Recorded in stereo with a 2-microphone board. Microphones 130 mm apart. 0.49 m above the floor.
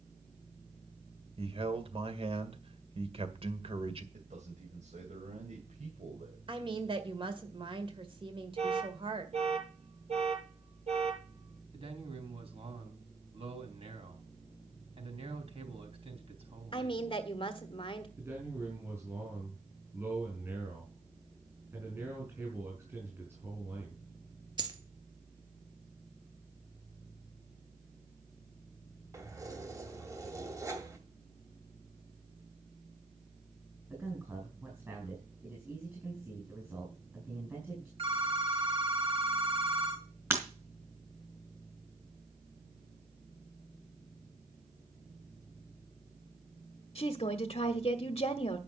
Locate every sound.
1.4 s a man speaking: 50° right (ahead or behind), 1.9 m
4.1 s a man speaking: 65° right (ahead or behind), 2.5 m
6.5 s a woman speaking: 45° right (ahead or behind), 2 m
8.6 s an alarm: 55° right (ahead or behind), 9 m
11.7 s a man speaking: 50° right (ahead or behind), 3.5 m
16.7 s a woman speaking: 40° left (ahead or behind), 1.4 m
18.2 s a man speaking: 20° right (ahead or behind), 5 m
24.6 s a dropped coin: 40° right (ahead or behind), 1.6 m
29.1 s keys jangling: 25° right (ahead or behind), 2 m
33.9 s a man speaking: 20° right (ahead or behind), 4.5 m
38.0 s a phone ringing: 40° right (ahead or behind), 3 m
40.3 s breaking glass: 20° right (ahead or behind), 2.5 m
47.0 s a woman speaking: 45° left (ahead or behind), 1.1 m